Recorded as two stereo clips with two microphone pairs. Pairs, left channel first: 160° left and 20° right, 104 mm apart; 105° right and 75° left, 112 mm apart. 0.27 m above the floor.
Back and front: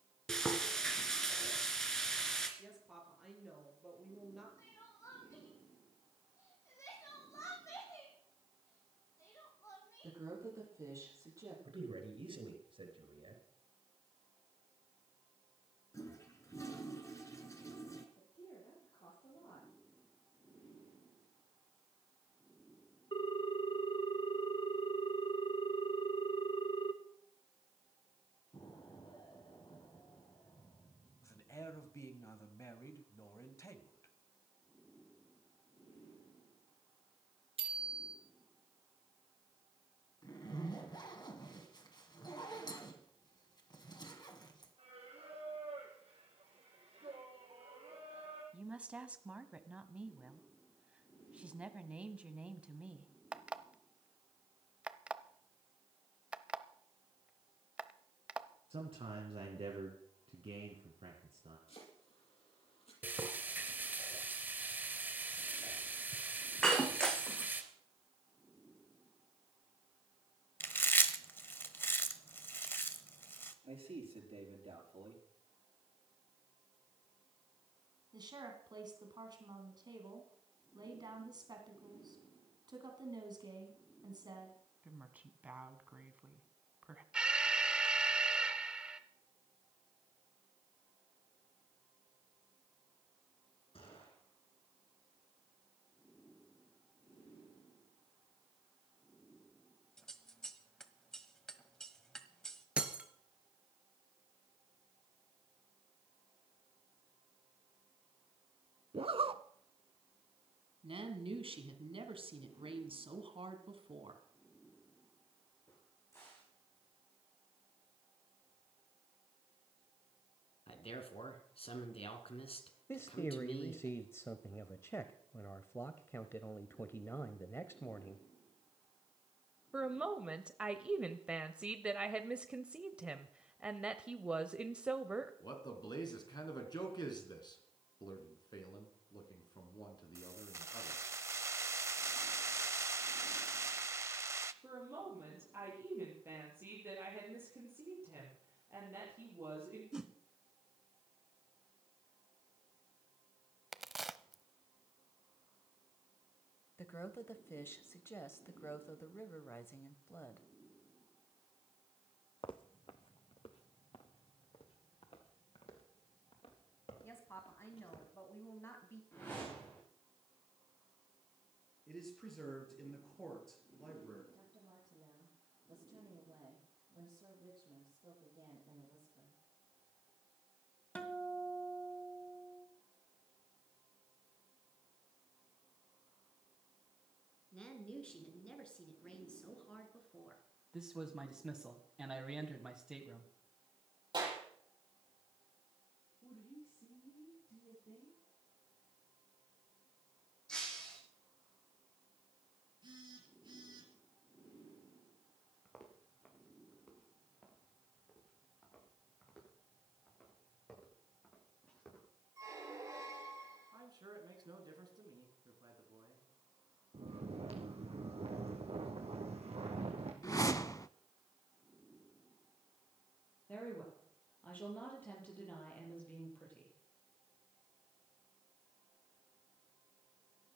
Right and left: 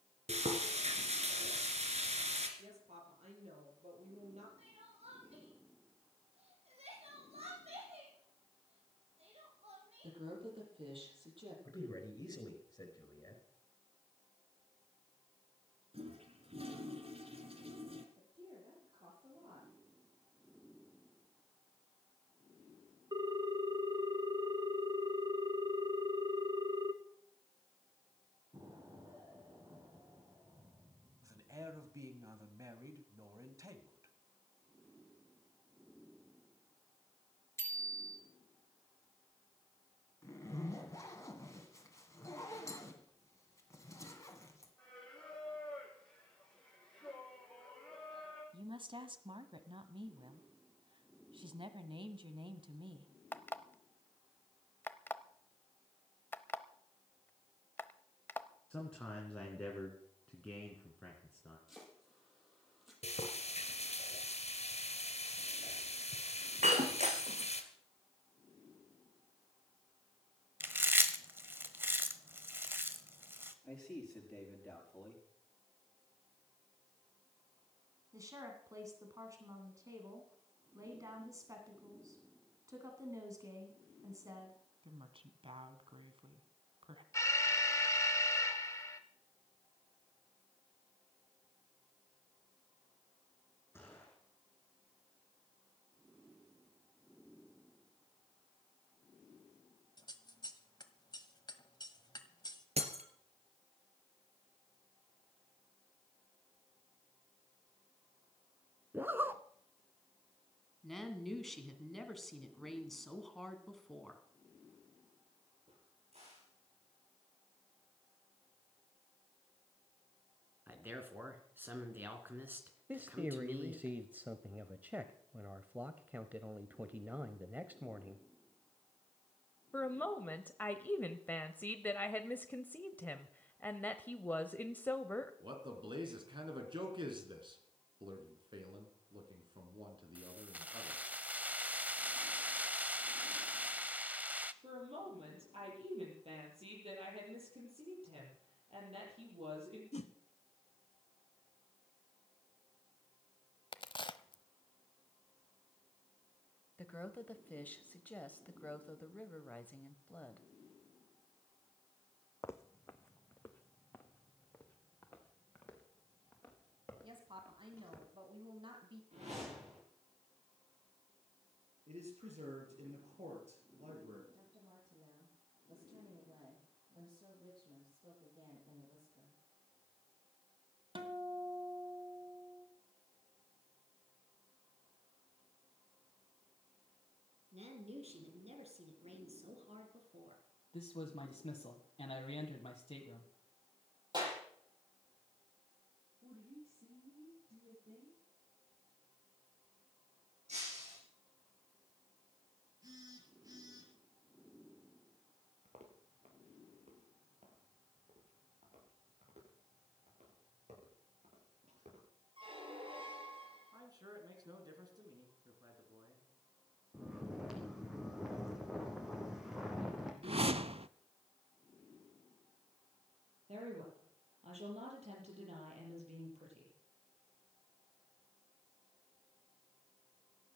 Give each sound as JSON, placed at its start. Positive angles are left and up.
{"t": 0.3, "sound": "frying", "azimuth_deg": 75, "distance_m": 3.0}
{"t": 2.6, "sound": "a woman speaking", "azimuth_deg": 65, "distance_m": 6.0}
{"t": 4.6, "sound": "crying", "azimuth_deg": 100, "distance_m": 4.5}
{"t": 10.0, "sound": "a woman speaking", "azimuth_deg": 35, "distance_m": 7.0}
{"t": 11.7, "sound": "a man speaking", "azimuth_deg": -45, "distance_m": 4.5}
{"t": 15.9, "sound": "a toilet flushing", "azimuth_deg": 100, "distance_m": 2.5}
{"t": 18.1, "sound": "a woman speaking", "azimuth_deg": 120, "distance_m": 7.5}
{"t": 23.1, "sound": "a ringtone", "azimuth_deg": 125, "distance_m": 1.1}
{"t": 28.5, "sound": "an explosion", "azimuth_deg": 125, "distance_m": 3.0}
{"t": 31.2, "sound": "a man speaking", "azimuth_deg": 115, "distance_m": 1.9}
{"t": 37.6, "sound": "a bicycle bell", "azimuth_deg": -40, "distance_m": 3.0}
{"t": 40.2, "sound": "a zipper", "azimuth_deg": -160, "distance_m": 2.0}
{"t": 44.8, "sound": "singing", "azimuth_deg": -20, "distance_m": 5.5}
{"t": 48.5, "sound": "a woman speaking", "azimuth_deg": 55, "distance_m": 1.5}
{"t": 53.3, "sound": "an alarm clock", "azimuth_deg": -75, "distance_m": 0.8}
{"t": 58.7, "sound": "a man speaking", "azimuth_deg": -25, "distance_m": 3.0}
{"t": 61.7, "sound": "chopping", "azimuth_deg": 165, "distance_m": 8.0}
{"t": 63.0, "sound": "frying", "azimuth_deg": -95, "distance_m": 2.5}
{"t": 66.6, "sound": "breaking glass", "azimuth_deg": 75, "distance_m": 3.0}
{"t": 70.6, "sound": "chewing", "azimuth_deg": 115, "distance_m": 1.3}
{"t": 73.6, "sound": "a man speaking", "azimuth_deg": -25, "distance_m": 6.5}
{"t": 78.1, "sound": "a woman speaking", "azimuth_deg": 20, "distance_m": 3.0}
{"t": 84.8, "sound": "a woman speaking", "azimuth_deg": 50, "distance_m": 1.9}
{"t": 87.1, "sound": "an alarm", "azimuth_deg": -90, "distance_m": 1.3}
{"t": 93.7, "sound": "a gunshot", "azimuth_deg": -175, "distance_m": 6.5}
{"t": 100.0, "sound": "scissors", "azimuth_deg": -120, "distance_m": 1.4}
{"t": 102.8, "sound": "breaking glass", "azimuth_deg": 60, "distance_m": 1.9}
{"t": 108.9, "sound": "a zipper", "azimuth_deg": 5, "distance_m": 0.8}
{"t": 110.8, "sound": "a woman speaking", "azimuth_deg": -20, "distance_m": 2.5}
{"t": 115.7, "sound": "a crack", "azimuth_deg": 95, "distance_m": 8.0}
{"t": 120.7, "sound": "a man speaking", "azimuth_deg": 145, "distance_m": 2.5}
{"t": 122.9, "sound": "a man speaking", "azimuth_deg": 130, "distance_m": 1.0}
{"t": 129.7, "sound": "a woman speaking", "azimuth_deg": -75, "distance_m": 0.9}
{"t": 135.4, "sound": "a man speaking", "azimuth_deg": 115, "distance_m": 3.5}
{"t": 140.2, "sound": "keys jangling", "azimuth_deg": 10, "distance_m": 0.6}
{"t": 144.6, "sound": "a woman speaking", "azimuth_deg": 45, "distance_m": 7.0}
{"t": 149.9, "sound": "a whoosh", "azimuth_deg": -105, "distance_m": 0.9}
{"t": 153.7, "sound": "a crack", "azimuth_deg": -105, "distance_m": 0.7}
{"t": 156.8, "sound": "a woman speaking", "azimuth_deg": -165, "distance_m": 1.3}
{"t": 162.4, "sound": "footsteps", "azimuth_deg": -170, "distance_m": 0.9}
{"t": 167.0, "sound": "a woman speaking", "azimuth_deg": 95, "distance_m": 2.0}
{"t": 169.1, "sound": "a whoosh", "azimuth_deg": 90, "distance_m": 8.0}
{"t": 171.9, "sound": "a man speaking", "azimuth_deg": 75, "distance_m": 5.0}
{"t": 174.3, "sound": "a woman speaking", "azimuth_deg": 30, "distance_m": 9.0}
{"t": 180.9, "sound": "a guitar", "azimuth_deg": 85, "distance_m": 2.0}
{"t": 187.5, "sound": "a woman speaking", "azimuth_deg": 80, "distance_m": 3.5}
{"t": 190.7, "sound": "a man speaking", "azimuth_deg": -100, "distance_m": 1.8}
{"t": 194.1, "sound": "a clap", "azimuth_deg": 25, "distance_m": 8.0}
{"t": 196.2, "sound": "a woman speaking", "azimuth_deg": 105, "distance_m": 9.0}
{"t": 200.5, "sound": "breaking glass", "azimuth_deg": 75, "distance_m": 8.0}
{"t": 202.8, "sound": "a phone buzzing", "azimuth_deg": 20, "distance_m": 3.5}
{"t": 205.7, "sound": "footsteps", "azimuth_deg": 75, "distance_m": 4.5}
{"t": 212.4, "sound": "a squeak", "azimuth_deg": 40, "distance_m": 2.5}
{"t": 213.7, "sound": "a man speaking", "azimuth_deg": 25, "distance_m": 4.0}
{"t": 216.9, "sound": "snoring", "azimuth_deg": -10, "distance_m": 2.5}
{"t": 220.2, "sound": "a whoosh", "azimuth_deg": 100, "distance_m": 0.5}
{"t": 223.5, "sound": "a woman speaking", "azimuth_deg": 85, "distance_m": 6.0}